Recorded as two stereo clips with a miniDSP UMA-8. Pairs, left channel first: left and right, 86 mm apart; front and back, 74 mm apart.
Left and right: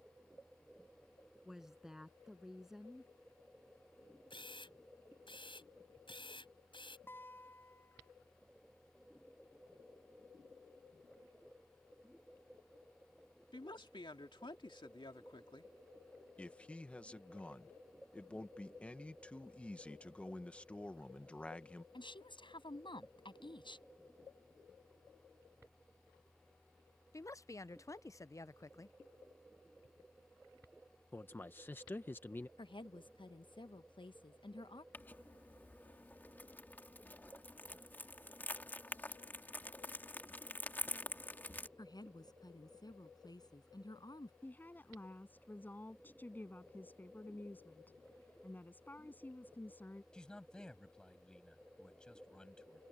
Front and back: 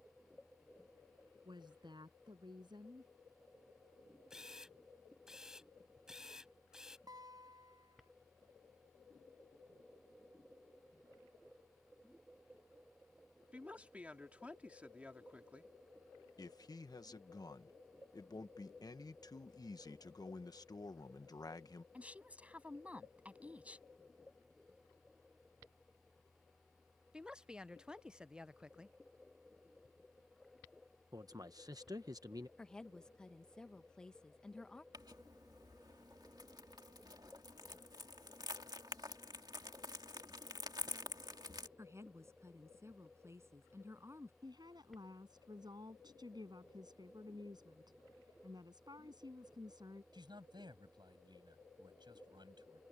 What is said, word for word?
Was that the reason? He must be under twenty, said the other quickly. If he has a gun, it won't be any too easy to go in the storeroom and drag him. And she was to have a month at each. He must be under twenty, said the other quickly. Towards my sister, his demeanor... Her head was cut in several places, and her arm... Her head was cut in several places, and her arm... He had at last resolved to give up his favorite amusement, and that as far as he was concerned... She's not there, replied Lena, who had just run to her.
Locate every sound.
1.4 s a woman speaking: 175° right
4.3 s a camera shutter: 100° left
7.1 s a guitar: 155° left
13.5 s a woman speaking: 110° left
16.4 s a man speaking: 15° left
21.9 s a woman speaking: 110° left
27.1 s a woman speaking: 105° left
31.1 s a man speaking: 155° left
32.6 s a woman speaking: 80° left
34.9 s crumpling: 155° left
41.8 s a woman speaking: 130° left
44.4 s a woman speaking: 160° left
50.1 s a man speaking: 170° left